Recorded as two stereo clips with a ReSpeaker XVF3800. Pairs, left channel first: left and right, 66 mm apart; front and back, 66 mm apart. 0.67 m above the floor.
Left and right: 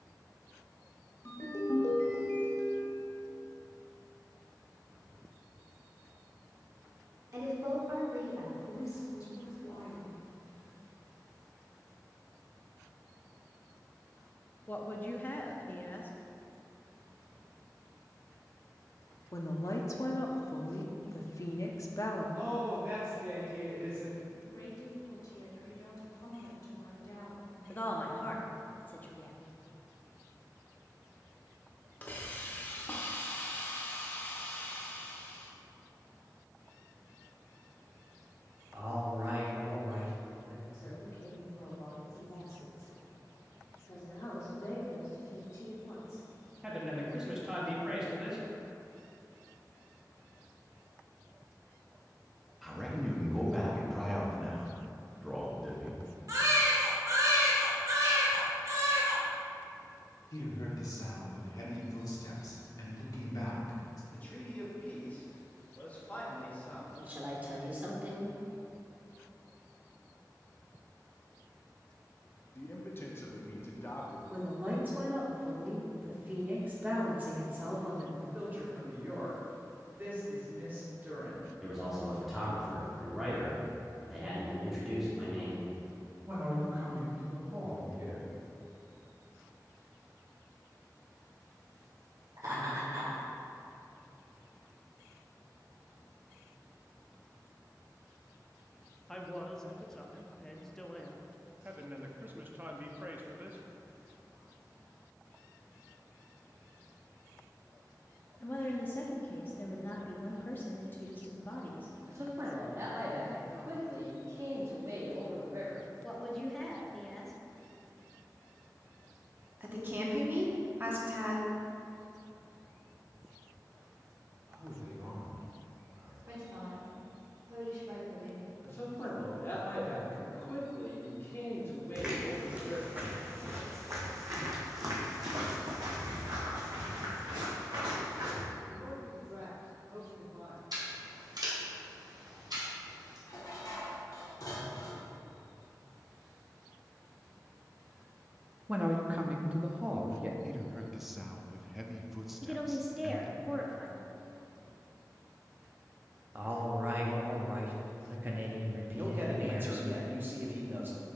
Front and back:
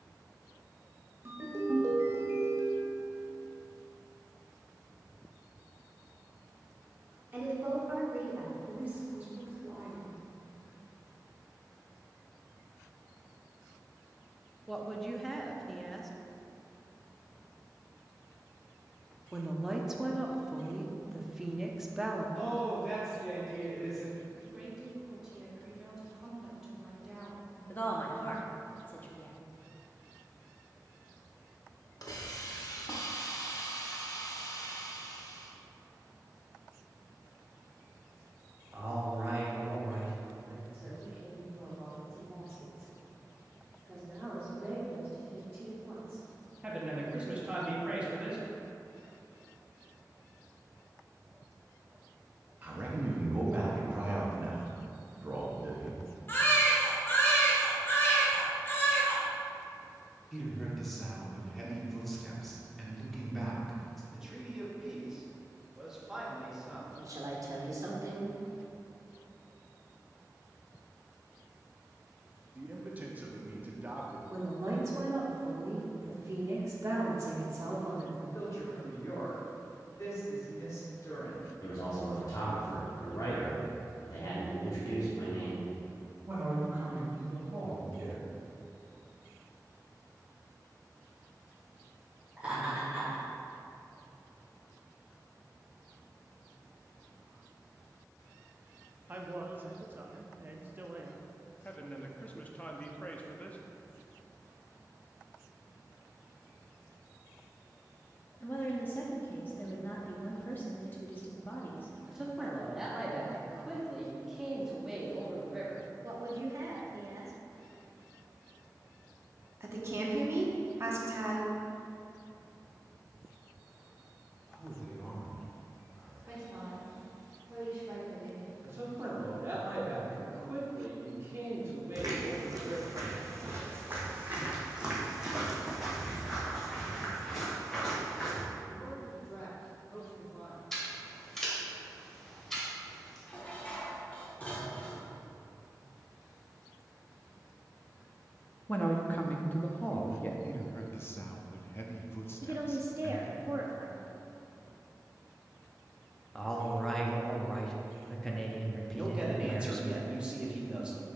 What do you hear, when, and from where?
1.2 s a ringtone: 130° left, 1.0 m
7.3 s a woman speaking: 120° right, 1.5 m
8.7 s a woman speaking: 115° left, 1.8 m
14.7 s a woman speaking: 85° left, 0.5 m
19.3 s a woman speaking: 95° left, 0.7 m
22.4 s a woman speaking: 85° right, 1.1 m
24.3 s a woman speaking: 100° left, 1.8 m
27.7 s a woman speaking: 40° left, 0.8 m
32.0 s a hiss: 25° left, 0.7 m
38.7 s a man speaking: 130° right, 1.9 m
40.7 s a woman speaking: 100° left, 1.9 m
46.6 s a man speaking: 145° right, 1.2 m
52.6 s a man speaking: straight behind, 0.7 m
56.3 s a baby crying: 55° right, 1.4 m
60.3 s a man speaking: 85° left, 1.5 m
64.1 s a man speaking: 105° left, 1.1 m
67.0 s a woman speaking: 155° right, 1.6 m
72.5 s a man speaking: 125° left, 0.9 m
74.3 s a woman speaking: 150° right, 1.7 m
78.3 s a woman speaking: 35° right, 2.0 m
81.6 s a man speaking: 5° right, 1.1 m
86.3 s a man speaking: 125° right, 2 m
92.4 s laughter: 110° right, 2 m
99.1 s a man speaking: 165° left, 0.6 m
101.7 s a man speaking: 50° right, 0.6 m
108.4 s a woman speaking: 40° left, 0.7 m
112.1 s a man speaking: 100° right, 0.9 m
116.0 s a woman speaking: 175° left, 0.9 m
119.6 s a woman speaking: 140° right, 1.0 m
124.5 s a man speaking: 70° right, 1.7 m
126.3 s a woman speaking: 115° right, 2 m
128.6 s a man speaking: 135° left, 1.5 m
131.9 s footsteps: 170° right, 1.5 m; by 138.4 s 75° right, 3 m
138.7 s a man speaking: 65° right, 1.3 m
140.7 s scissors: 85° right, 1.7 m
143.3 s dishes clattering: 65° left, 1.1 m
148.7 s a man speaking: 40° right, 0.6 m
150.4 s a man speaking: 5° right, 0.6 m
152.4 s a woman speaking: 175° right, 0.6 m
156.3 s a man speaking: 75° right, 0.8 m
159.0 s a man speaking: 115° right, 1.0 m